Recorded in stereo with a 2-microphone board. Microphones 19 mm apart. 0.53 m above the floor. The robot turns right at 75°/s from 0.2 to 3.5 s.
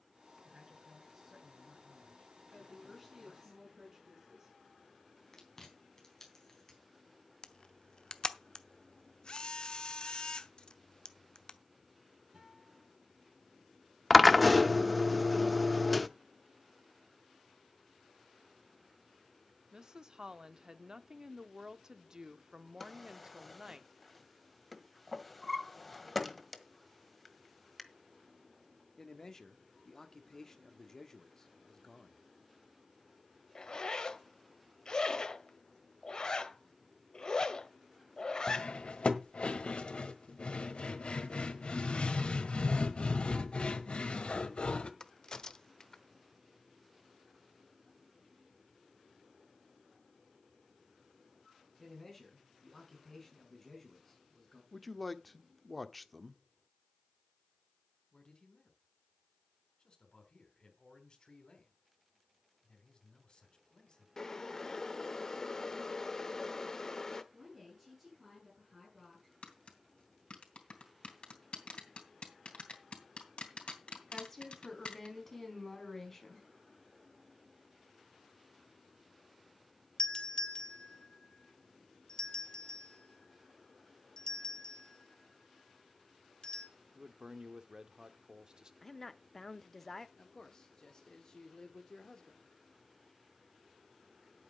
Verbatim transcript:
At the mercy of small prejudices. Missus Holland had nothing in the world to do from morning until night. In a measure, the occupation of the Jesuits was gone. In a measure, the occupation of the Jesuits was gone. Would you like to watch them? Where did he live? Just above here, in Orange Tree Lane. There is no such place as... One day, Chi-Chi climbed up a high rock. S here for urbanity and moderation. He would burn you with red-hot coals to... I am not bound to desire... Of course, just as you live with your husband.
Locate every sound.
0.4 s a man speaking: 70° right, 8 m; by 3.5 s 160° left, 8 m
2.5 s a woman speaking: 130° left, 6.5 m; by 4.5 s 160° right, 6.5 m
5.3 s chewing: 20° left (ahead or behind), 4 m
7.4 s a camera shutter: 50° left (ahead or behind), 0.8 m
12.3 s a guitar: 35° right (ahead or behind), 8.5 m
14.1 s a drill: 5° right (ahead or behind), 0.7 m
19.7 s a woman speaking: 40° right (ahead or behind), 0.8 m
22.8 s a drawer: centre (ahead or behind), 1.3 m
29.0 s a man speaking: 25° left (ahead or behind), 1.4 m
33.5 s a zipper: 40° left (ahead or behind), 1.0 m
38.5 s cutlery clinking: 75° left (ahead or behind), 1.4 m
45.0 s a crack: 35° left (ahead or behind), 0.8 m
51.8 s a man speaking: 15° left (ahead or behind), 6.5 m
54.7 s a man speaking: centre (ahead or behind), 1.0 m
58.1 s a man speaking: 50° left (ahead or behind), 4 m
64.2 s boiling: 30° left (ahead or behind), 1.1 m
67.3 s a woman speaking: 10° right (ahead or behind), 6 m
69.4 s tapping: 75° left (ahead or behind), 3 m
74.1 s a woman speaking: 15° left (ahead or behind), 5 m
80.0 s a doorbell: 45° left (ahead or behind), 1.5 m
87.0 s a man speaking: 45° right (ahead or behind), 0.9 m
88.8 s a woman speaking: 15° left (ahead or behind), 0.8 m
90.2 s a man speaking: 35° left (ahead or behind), 1.4 m